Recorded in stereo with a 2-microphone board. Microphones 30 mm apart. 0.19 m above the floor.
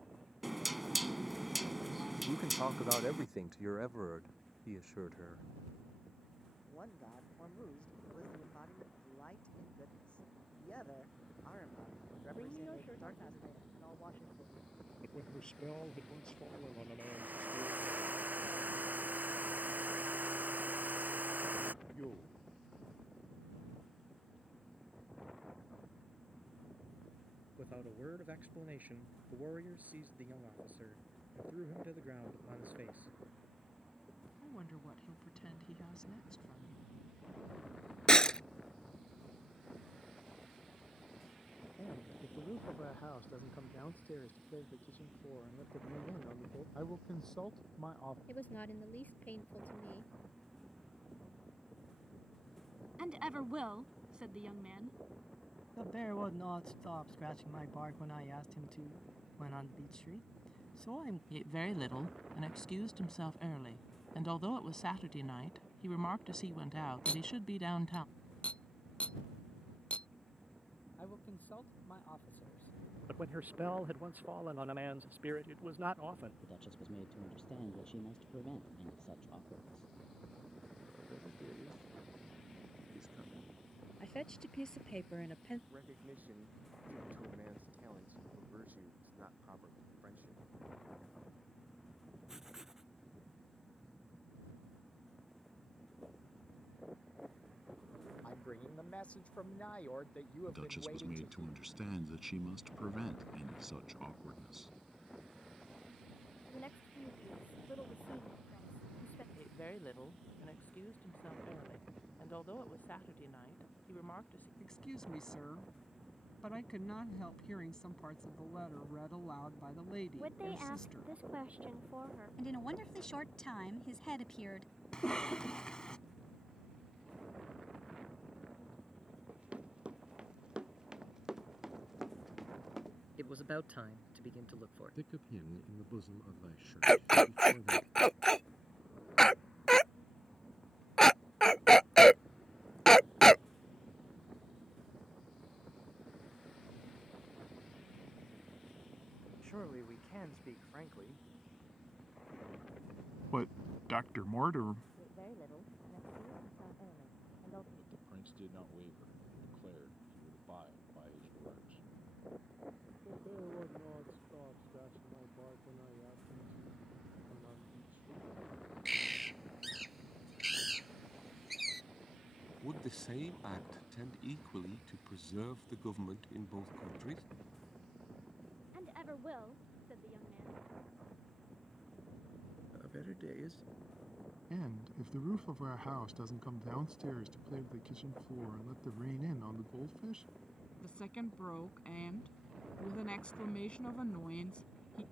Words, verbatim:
You can talk about everything to your Everard, he assured her. One god, Hormuzd, was the embodiment of light and goodness. The other, Ahriman, represented darkness and all watching for you. But when her spell had once fallen on a man's spirit, you. Without a word of explanation, the warriors seized the young officer and threw him to the ground upon his face. I wonder what he'll pretend he has next from you. And if the roof of our house doesn't come downstairs to clear the kitchen floor and let the room in on the boat, I will consult my office. It was not in the least painful to me. And ever will, said the young man. The bear would not stop scratching my bark when I asked him to, went on Beach Street. So I ate very little and excused himself early. And although it was Saturday night, he remarked as he went out that he should be downtown. I will consult my officers. But when her spell had once fallen on a man's spirit, it was not often. The Duchess was made to understand that she must prevent any such awkwardness. I fetched a piece of paper and a pen. Recognition due to a man's talents or virtue is not proper friendship. I'm bringing the message from Njord that you have Duchess been waiting was made to, to understand that she must prevent any such awkwardness. For the next few weeks, little was seen of Prince. He spent ate very little and excused himself early. And although it was Saturday night, he remarked as he... Excuse me, sir, but I could not help hearing some parts of the letter read aloud by the lady. Would they ask sister. This question for her? And in a wonderfully short time, his head appeared. It was about time to begin to look for it. Stick a pin in the bosom of thy shirt. Surely we can speak frankly. What, Doctor Mortar? Very little, and excused himself early. And but the prince did not waver, and declared he would abide by his words. The bear would not stop scratching my bark when I asked him to come on Beach Street. Would the same act tend equally to preserve the government in both countries? Will, said the young man. Uh, better days. And if the roof of our house doesn't come downstairs to clear the kitchen floor and let the rain in on the goldfish? The second broke, and, with an exclamation of annoyance,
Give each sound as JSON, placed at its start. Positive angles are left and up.
{"t": 0.4, "sound": "knocking", "side_deg": 0}
{"t": 2.3, "sound": "a man speaking", "side_deg": -10}
{"t": 6.7, "sound": "a man speaking", "side_deg": 40}
{"t": 12.3, "sound": "a woman speaking", "side_deg": 80}
{"t": 15.0, "sound": "a man speaking", "side_deg": 30}
{"t": 17.0, "sound": "a hair dryer", "side_deg": -85}
{"t": 21.8, "sound": "a man speaking", "side_deg": 65}
{"t": 27.6, "sound": "a man speaking", "side_deg": -65}
{"t": 34.4, "sound": "a woman speaking", "side_deg": 25}
{"t": 38.1, "sound": "breaking glass", "side_deg": 30}
{"t": 41.8, "sound": "a man speaking", "side_deg": 70}
{"t": 46.8, "sound": "a man speaking", "side_deg": 20}
{"t": 48.3, "sound": "a woman speaking", "side_deg": 70}
{"t": 53.0, "sound": "a woman speaking", "side_deg": -35}
{"t": 55.8, "sound": "a man speaking", "side_deg": 25}
{"t": 61.3, "sound": "a woman speaking", "side_deg": 20}
{"t": 67.0, "sound": "a clink", "side_deg": 45}
{"t": 71.0, "sound": "a man speaking", "side_deg": 70}
{"t": 73.1, "sound": "a man speaking", "side_deg": -80}
{"t": 76.4, "sound": "a man speaking", "side_deg": 25}
{"t": 80.9, "sound": "a man speaking", "side_deg": -20}
{"t": 84.0, "sound": "a woman speaking", "side_deg": 20}
{"t": 85.7, "sound": "a man speaking", "side_deg": -70}
{"t": 92.3, "sound": "writing", "side_deg": -15}
{"t": 98.2, "sound": "a man speaking", "side_deg": 45}
{"t": 100.5, "sound": "a man speaking", "side_deg": -10}
{"t": 106.5, "sound": "a woman speaking", "side_deg": 75}
{"t": 109.3, "sound": "a woman speaking", "side_deg": 70}
{"t": 114.6, "sound": "a woman speaking", "side_deg": 25}
{"t": 120.2, "sound": "a woman speaking", "side_deg": -50}
{"t": 122.4, "sound": "a woman speaking", "side_deg": 25}
{"t": 124.9, "sound": "a cough", "side_deg": 30}
{"t": 129.3, "sound": "running footsteps", "side_deg": -50}
{"t": 133.2, "sound": "a man speaking", "side_deg": -55}
{"t": 134.9, "sound": "a man speaking", "side_deg": -5}
{"t": 136.8, "sound": "a dog barking", "side_deg": 20}
{"t": 149.4, "sound": "a man speaking", "side_deg": 20}
{"t": 153.3, "sound": "a man speaking", "side_deg": 20}
{"t": 155.0, "sound": "a woman speaking", "side_deg": 80}
{"t": 157.8, "sound": "a man speaking", "side_deg": -50}
{"t": 163.1, "sound": "a man speaking", "side_deg": -75}
{"t": 168.8, "sound": "a bird", "side_deg": -5}
{"t": 172.6, "sound": "a man speaking", "side_deg": 20}
{"t": 178.7, "sound": "a woman speaking", "side_deg": -45}
{"t": 182.7, "sound": "a man speaking", "side_deg": -10}
{"t": 184.5, "sound": "a man speaking", "side_deg": -30}
{"t": 190.8, "sound": "a woman speaking", "side_deg": 40}